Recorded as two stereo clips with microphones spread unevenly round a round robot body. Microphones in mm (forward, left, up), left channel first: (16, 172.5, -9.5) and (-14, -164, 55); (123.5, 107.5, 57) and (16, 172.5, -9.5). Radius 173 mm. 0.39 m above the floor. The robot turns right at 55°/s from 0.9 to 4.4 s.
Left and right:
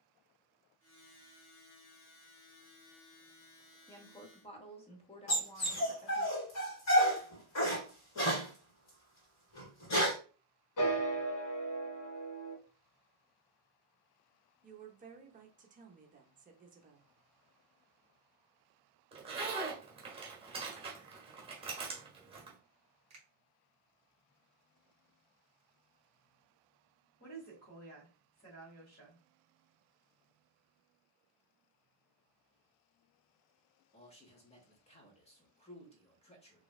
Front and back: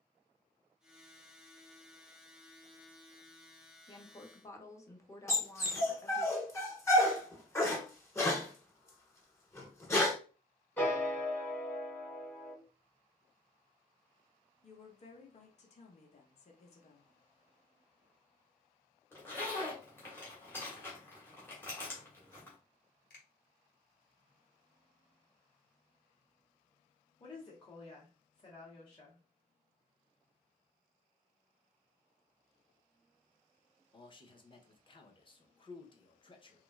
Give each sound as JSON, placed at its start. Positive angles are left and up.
{"t": 3.9, "sound": "a woman speaking", "azimuth_deg": 40, "distance_m": 0.9}
{"t": 5.3, "sound": "a dog barking", "azimuth_deg": 40, "distance_m": 1.4}
{"t": 10.8, "sound": "a piano", "azimuth_deg": 50, "distance_m": 1.3}
{"t": 14.6, "sound": "a woman speaking", "azimuth_deg": -40, "distance_m": 0.8}
{"t": 19.1, "sound": "a zipper", "azimuth_deg": -170, "distance_m": 1.4}
{"t": 23.1, "sound": "a finger snap", "azimuth_deg": -20, "distance_m": 2.0}
{"t": 27.2, "sound": "a woman speaking", "azimuth_deg": 35, "distance_m": 1.4}
{"t": 33.9, "sound": "a man speaking", "azimuth_deg": 40, "distance_m": 0.9}